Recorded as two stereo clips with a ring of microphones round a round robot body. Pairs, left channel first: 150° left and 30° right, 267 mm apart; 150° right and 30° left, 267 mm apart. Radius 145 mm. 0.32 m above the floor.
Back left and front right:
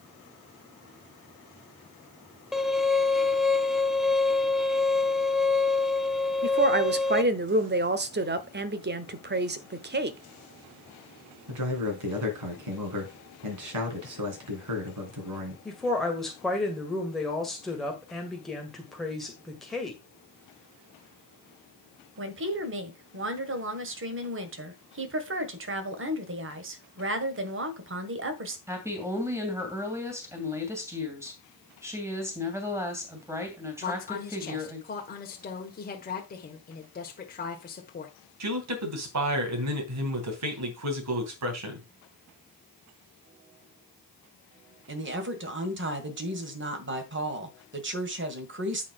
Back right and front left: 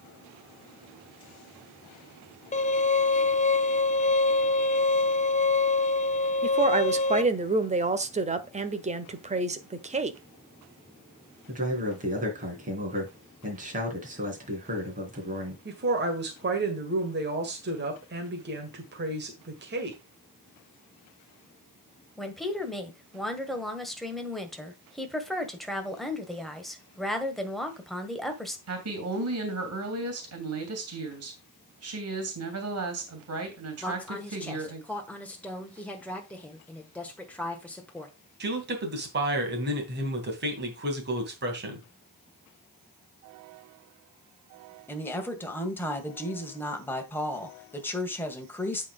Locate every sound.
2.5 s a violin: 120° right, 0.8 m
6.4 s a woman speaking: 20° right, 1.1 m
11.5 s a man speaking: 30° right, 3.5 m
15.7 s a woman speaking: 60° left, 2 m
22.2 s a woman speaking: 60° right, 1.7 m
28.7 s a woman speaking: 50° left, 3 m
33.8 s a woman speaking: 130° left, 1.6 m
38.4 s a man speaking: 20° right, 3 m
44.9 s a woman speaking: 70° right, 1.9 m